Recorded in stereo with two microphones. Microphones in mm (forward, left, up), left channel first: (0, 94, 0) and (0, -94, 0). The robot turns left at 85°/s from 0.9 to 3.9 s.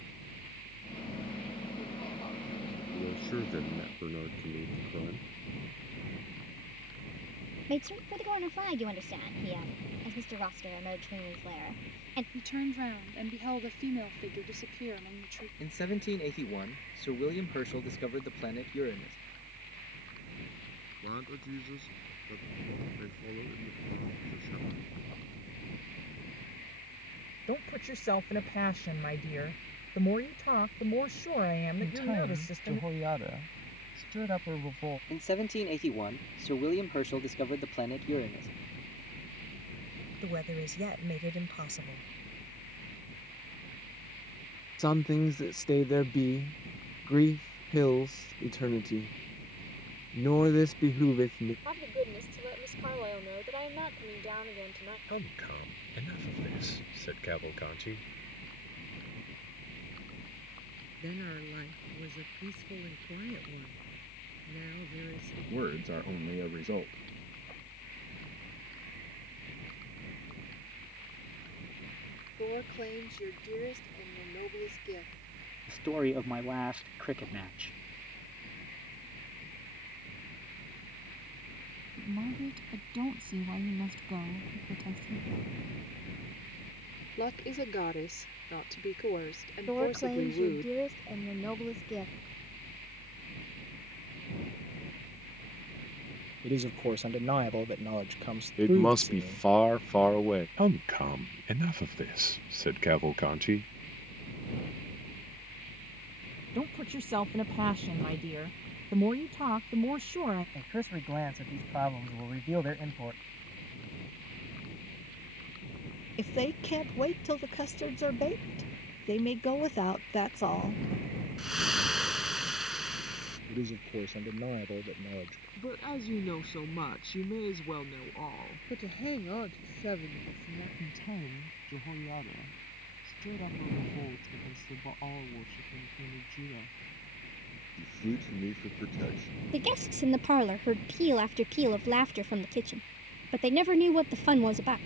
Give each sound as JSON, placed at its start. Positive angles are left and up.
{"t": 2.9, "sound": "a man speaking", "azimuth_deg": 55}
{"t": 7.7, "sound": "a woman speaking", "side_deg": -40}
{"t": 12.3, "sound": "a woman speaking", "side_deg": -55}
{"t": 15.6, "sound": "a man speaking", "side_deg": 70}
{"t": 21.0, "sound": "a man speaking", "side_deg": -80}
{"t": 27.5, "sound": "a woman speaking", "side_deg": 60}
{"t": 31.8, "sound": "a woman speaking", "side_deg": -25}
{"t": 35.1, "sound": "a man speaking", "side_deg": 35}
{"t": 40.2, "sound": "a woman speaking", "side_deg": -90}
{"t": 44.8, "sound": "a man speaking", "side_deg": 20}
{"t": 51.6, "sound": "a woman speaking", "side_deg": -30}
{"t": 55.1, "sound": "a man speaking", "side_deg": 80}
{"t": 61.0, "sound": "a woman speaking", "side_deg": -60}
{"t": 65.5, "sound": "a man speaking", "side_deg": -65}
{"t": 72.4, "sound": "a woman speaking", "side_deg": 55}
{"t": 75.7, "sound": "a man speaking", "side_deg": -5}
{"t": 82.0, "sound": "a woman speaking", "side_deg": -25}
{"t": 87.2, "sound": "a woman speaking", "side_deg": 60}
{"t": 89.7, "sound": "a woman speaking", "side_deg": 0}
{"t": 96.4, "sound": "a man speaking", "side_deg": -35}
{"t": 98.6, "sound": "a man speaking", "side_deg": 5}
{"t": 100.6, "sound": "a man speaking", "side_deg": -50}
{"t": 106.5, "sound": "a woman speaking", "side_deg": -30}
{"t": 110.5, "sound": "a man speaking", "side_deg": -10}
{"t": 116.2, "sound": "a woman speaking", "side_deg": 35}
{"t": 121.4, "sound": "a splash", "side_deg": 0}
{"t": 123.5, "sound": "a man speaking", "side_deg": -40}
{"t": 125.6, "sound": "a woman speaking", "side_deg": 25}
{"t": 128.7, "sound": "a woman speaking", "side_deg": 30}
{"t": 130.8, "sound": "a woman speaking", "side_deg": 45}
{"t": 137.8, "sound": "a man speaking", "side_deg": 20}
{"t": 139.5, "sound": "a woman speaking", "side_deg": -40}